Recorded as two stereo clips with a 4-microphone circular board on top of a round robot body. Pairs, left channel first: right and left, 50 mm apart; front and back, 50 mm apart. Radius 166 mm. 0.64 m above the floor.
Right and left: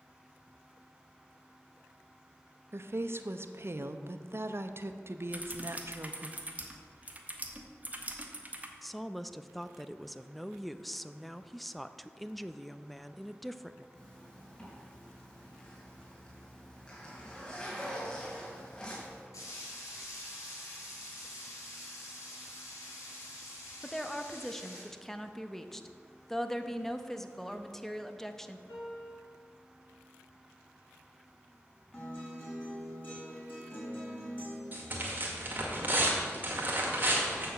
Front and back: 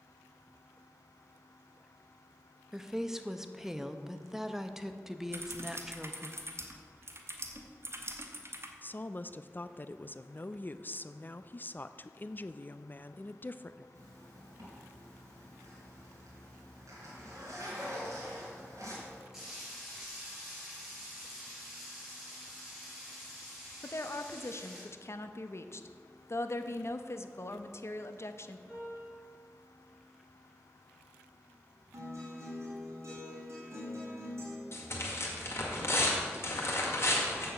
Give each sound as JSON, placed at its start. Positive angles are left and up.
{"t": 2.7, "sound": "a woman speaking", "azimuth_deg": 100, "distance_m": 0.8}
{"t": 5.3, "sound": "typing on a keyboard", "azimuth_deg": 150, "distance_m": 1.1}
{"t": 8.8, "sound": "a woman speaking", "azimuth_deg": 0, "distance_m": 0.6}
{"t": 13.9, "sound": "a zipper", "azimuth_deg": -165, "distance_m": 4.0}
{"t": 19.3, "sound": "frying", "azimuth_deg": -100, "distance_m": 2.5}
{"t": 23.8, "sound": "a woman speaking", "azimuth_deg": -5, "distance_m": 0.8}
{"t": 28.7, "sound": "a piano", "azimuth_deg": -95, "distance_m": 3.5}
{"t": 31.9, "sound": "a guitar", "azimuth_deg": -145, "distance_m": 4.0}
{"t": 34.7, "sound": "tearing paper", "azimuth_deg": 35, "distance_m": 1.8}